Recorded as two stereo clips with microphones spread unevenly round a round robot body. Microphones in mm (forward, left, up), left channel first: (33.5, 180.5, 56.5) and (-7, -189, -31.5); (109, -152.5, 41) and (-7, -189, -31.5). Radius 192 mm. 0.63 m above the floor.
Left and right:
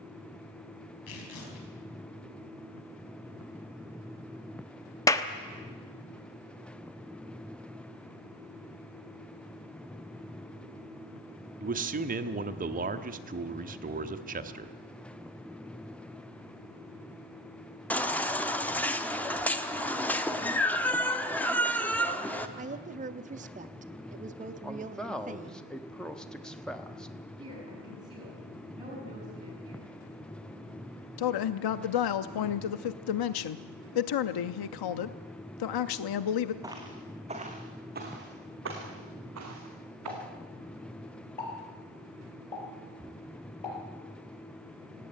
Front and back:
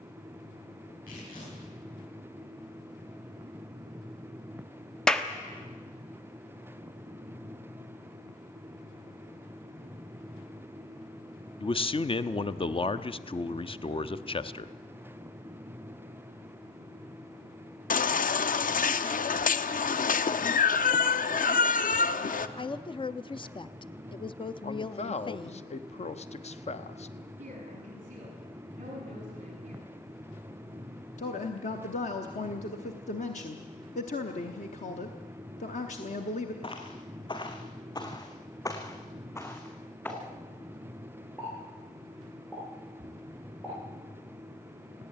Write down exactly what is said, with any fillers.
He was soon in one of the largest jewelry stores of Chester. I looked at her with respect. It was both real and fake. On the valves, a pearl sticks fast. Here, conceal it. No one knows what in here. Toda had got the dials pointing to the fifth dimension. Eternity, he called it. Though actually, I believe it...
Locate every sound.
1.1 s tearing paper: 50° left, 5 m
5.1 s a clap: 175° right, 0.9 m
11.6 s a man speaking: 50° right, 0.9 m
17.9 s a baby crying: 10° right, 0.8 m
22.6 s a woman speaking: 55° right, 0.8 m
24.6 s a man speaking: 25° right, 1.1 m
27.4 s a woman speaking: 170° right, 7 m
31.2 s a woman speaking: 75° left, 0.7 m
36.6 s footsteps: 15° right, 3.5 m; by 40.2 s 50° right, 3.5 m
40.1 s a pop: 100° left, 6.5 m
43.0 s knocking: straight behind, 5 m